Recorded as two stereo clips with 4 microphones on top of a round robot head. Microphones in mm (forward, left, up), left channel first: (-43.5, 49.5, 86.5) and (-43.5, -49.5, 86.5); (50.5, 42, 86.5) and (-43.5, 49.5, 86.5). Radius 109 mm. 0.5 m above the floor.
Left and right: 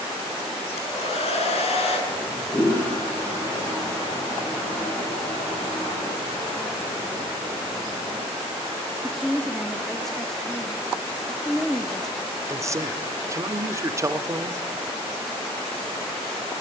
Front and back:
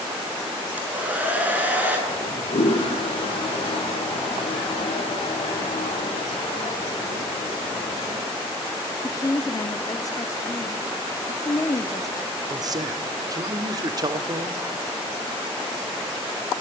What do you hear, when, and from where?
0.8 s a hair dryer: 100° left, 7 m
2.1 s a toilet flushing: 15° left, 5.5 m
9.0 s a woman speaking: 10° left, 1.2 m
12.5 s a man speaking: 145° right, 1.6 m